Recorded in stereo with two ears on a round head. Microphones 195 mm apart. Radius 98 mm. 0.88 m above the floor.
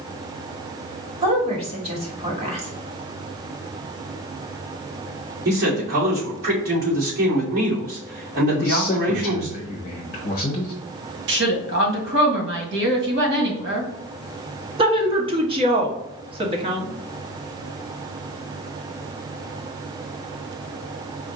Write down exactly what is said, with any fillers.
Clover, said Joseph Poorgrass. He said the colors were pricked into the skin with needles, and that the operation was... that you named, wasn't it? Should have gone to Cromer, my dear, if you went anywhere. Don Bertuccio, said the Count.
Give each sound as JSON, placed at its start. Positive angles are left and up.
{"t": 1.2, "sound": "a woman speaking", "side_deg": -30, "distance_m": 2.0}
{"t": 5.5, "sound": "a man speaking", "side_deg": -50, "distance_m": 2.5}
{"t": 8.5, "sound": "a man speaking", "side_deg": 40, "distance_m": 0.9}
{"t": 11.3, "sound": "a woman speaking", "side_deg": -55, "distance_m": 1.4}
{"t": 14.8, "sound": "a woman speaking", "side_deg": -25, "distance_m": 1.1}